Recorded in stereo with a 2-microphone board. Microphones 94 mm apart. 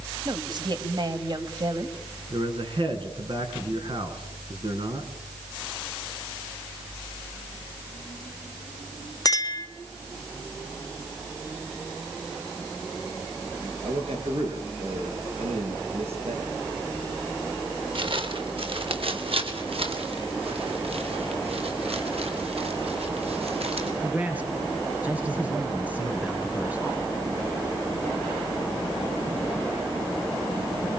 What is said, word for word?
No use getting mad, young fella. There is a hedge at the back of your house, is there not? I look at the roof. Uh, I didn't miss that. I grasped it, just as the bomb seemed about to burst.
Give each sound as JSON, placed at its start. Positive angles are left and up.
{"t": 0.2, "sound": "a woman speaking", "side_deg": -50, "distance_m": 2.0}
{"t": 2.3, "sound": "a man speaking", "side_deg": -60, "distance_m": 4.5}
{"t": 9.2, "sound": "a clink", "side_deg": 35, "distance_m": 3.0}
{"t": 13.8, "sound": "a man speaking", "side_deg": -80, "distance_m": 7.5}
{"t": 17.9, "sound": "footsteps", "side_deg": -60, "distance_m": 4.0}
{"t": 24.0, "sound": "a man speaking", "side_deg": -15, "distance_m": 6.0}